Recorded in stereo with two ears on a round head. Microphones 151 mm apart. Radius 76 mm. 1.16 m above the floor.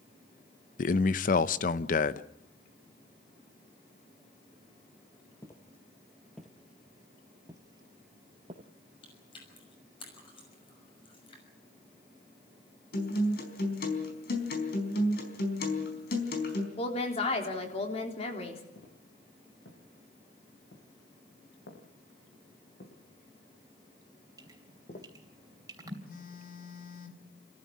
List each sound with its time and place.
0.8 s a man speaking: 55° left (ahead or behind), 0.8 m
5.4 s footsteps: 15° left (ahead or behind), 2 m; by 8.7 s 35° right (ahead or behind), 2.0 m
9.0 s chewing: 30° left (ahead or behind), 6 m
12.9 s a guitar: 65° left (ahead or behind), 4 m
16.8 s a woman speaking: 40° left (ahead or behind), 3.5 m
18.8 s footsteps: 75° left (ahead or behind), 6 m; by 25.1 s 45° left (ahead or behind), 3 m
24.4 s dripping: 20° right (ahead or behind), 3 m
26.1 s a phone buzzing: 55° left (ahead or behind), 3 m